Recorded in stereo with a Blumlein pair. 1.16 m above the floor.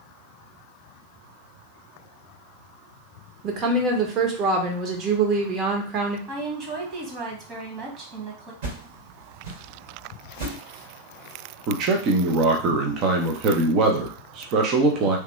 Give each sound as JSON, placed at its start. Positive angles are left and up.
{"t": 3.4, "sound": "a woman speaking", "azimuth_deg": -30, "distance_m": 1.1}
{"t": 6.3, "sound": "a woman speaking", "azimuth_deg": -30, "distance_m": 1.5}
{"t": 8.6, "sound": "a whoosh", "azimuth_deg": -55, "distance_m": 2.0}
{"t": 11.7, "sound": "a man speaking", "azimuth_deg": -35, "distance_m": 0.7}